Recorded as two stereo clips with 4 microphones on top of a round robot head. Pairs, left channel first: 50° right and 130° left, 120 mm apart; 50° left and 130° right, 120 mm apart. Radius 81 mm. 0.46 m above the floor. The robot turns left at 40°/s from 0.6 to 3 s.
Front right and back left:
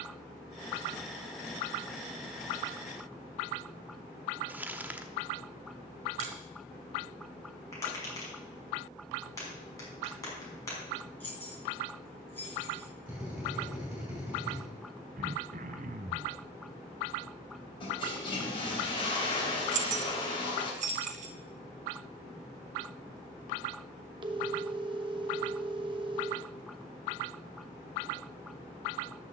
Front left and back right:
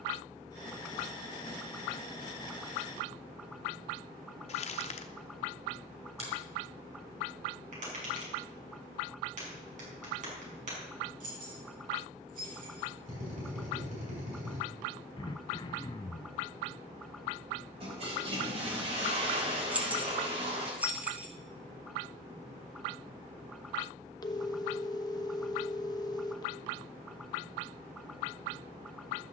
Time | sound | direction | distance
4.5 | crumpling | 60° left | 1.1 m
6.2 | a finger snap | 95° right | 5 m
7.7 | tapping | 115° right | 5.5 m
11.2 | keys jangling | 125° right | 5.5 m
13.1 | a drill | 150° right | 6.5 m
15.2 | throat clearing | 105° left | 0.6 m
17.8 | a toilet flushing | 95° right | 3.5 m
19.7 | keys jangling | 150° left | 1.5 m
24.2 | a phone ringing | 95° left | 1.0 m